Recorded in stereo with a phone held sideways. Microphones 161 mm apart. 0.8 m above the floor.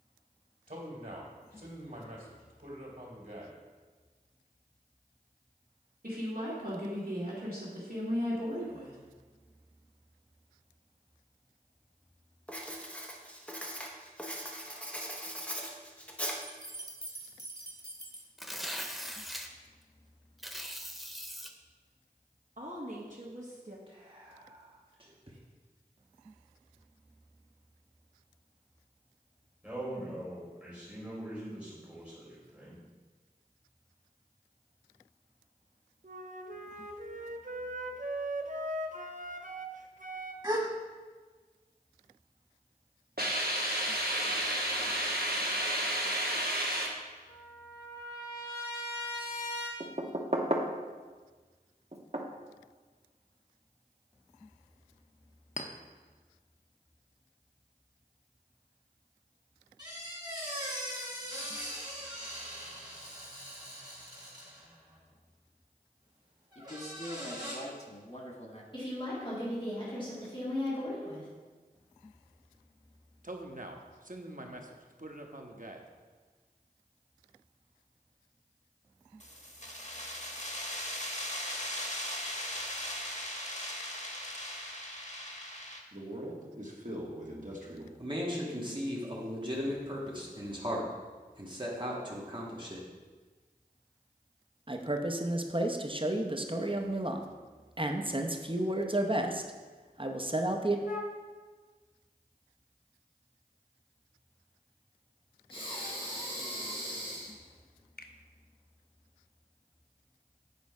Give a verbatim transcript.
Tell them now. Send them my message. Put it up on the bed. If you like, I'll give you the address of the family I boarded with. All nature was still. No, no, I see no reason to suppose such a thing. If you like, I'll give you the address of the family I boarded with. Tell them now. Send them my message. Put it up on the guide. The world is filled with industrial. A man should conceive of a legitimate purpose in his heart and set out to accomplish it. I purpose in this place to show you the story of Milan. And since few words are best, I will set out the...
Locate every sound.
0.7 s a man speaking: 60° right (ahead or behind), 2 m
6.0 s a woman speaking: 60° right (ahead or behind), 1.9 m
12.5 s writing: 5° left (ahead or behind), 1.0 m
16.4 s keys jangling: 80° left, 1.2 m
18.4 s tearing paper: centre (ahead or behind), 0.6 m
22.6 s a woman speaking: 55° right (ahead or behind), 1.1 m
23.9 s whispering: 35° right (ahead or behind), 0.9 m
29.6 s a man speaking: 10° right (ahead or behind), 4 m
36.0 s a flute: 55° right (ahead or behind), 0.6 m
40.4 s a gasp: 25° right (ahead or behind), 1.0 m
43.2 s a hiss: 75° right (ahead or behind), 1.3 m
47.3 s a trumpet: 85° left, 3 m
49.8 s knocking: 45° right (ahead or behind), 0.9 m
55.6 s a clink: 50° left (ahead or behind), 0.7 m
59.8 s a squeak: 25° right (ahead or behind), 3 m
66.5 s a man speaking: 50° left (ahead or behind), 1.3 m
68.7 s a woman speaking: 30° left (ahead or behind), 2 m
73.2 s a man speaking: 55° right (ahead or behind), 0.9 m
79.2 s keys jangling: 45° left (ahead or behind), 0.9 m
85.9 s a man speaking: 55° right (ahead or behind), 1.6 m
88.0 s a man speaking: 30° right (ahead or behind), 1.3 m
94.7 s a man speaking: 35° right (ahead or behind), 0.6 m
100.9 s a flute: 60° left (ahead or behind), 0.7 m
105.5 s breathing: 35° left (ahead or behind), 3.5 m
108.0 s a finger snap: 75° left (ahead or behind), 0.6 m